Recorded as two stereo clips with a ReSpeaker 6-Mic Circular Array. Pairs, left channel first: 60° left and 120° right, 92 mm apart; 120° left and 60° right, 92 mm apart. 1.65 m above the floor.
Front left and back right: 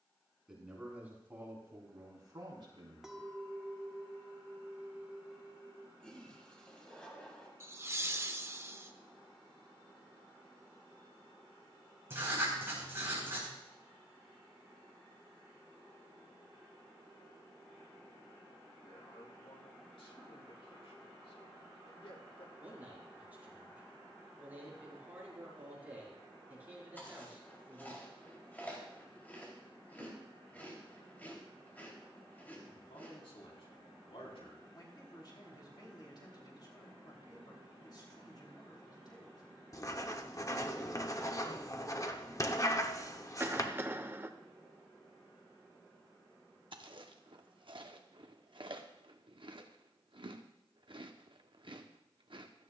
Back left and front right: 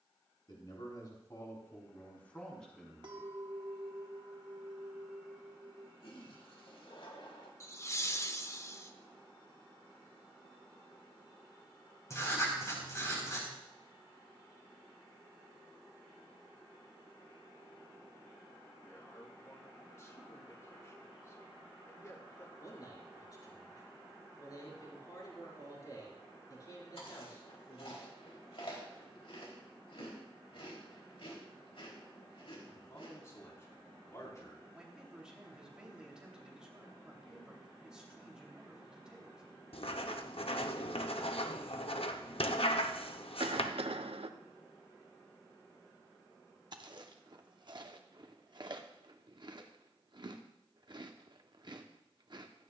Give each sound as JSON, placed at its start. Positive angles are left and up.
{"t": 0.5, "sound": "a man speaking", "azimuth_deg": 155, "distance_m": 4.0}
{"t": 3.0, "sound": "a clink", "azimuth_deg": -35, "distance_m": 1.2}
{"t": 6.0, "sound": "a toilet flushing", "azimuth_deg": 140, "distance_m": 2.0}
{"t": 7.6, "sound": "laughter", "azimuth_deg": 180, "distance_m": 0.9}
{"t": 12.1, "sound": "writing", "azimuth_deg": 175, "distance_m": 4.0}
{"t": 18.8, "sound": "a man speaking", "azimuth_deg": 65, "distance_m": 1.8}
{"t": 22.6, "sound": "a man speaking", "azimuth_deg": 170, "distance_m": 5.5}
{"t": 27.0, "sound": "chewing", "azimuth_deg": 130, "distance_m": 3.0}
{"t": 32.6, "sound": "a man speaking", "azimuth_deg": 65, "distance_m": 4.0}
{"t": 34.7, "sound": "a man speaking", "azimuth_deg": 20, "distance_m": 3.0}
{"t": 39.7, "sound": "writing", "azimuth_deg": 115, "distance_m": 0.8}
{"t": 43.4, "sound": "a cough", "azimuth_deg": -50, "distance_m": 0.8}
{"t": 46.7, "sound": "chewing", "azimuth_deg": -95, "distance_m": 0.9}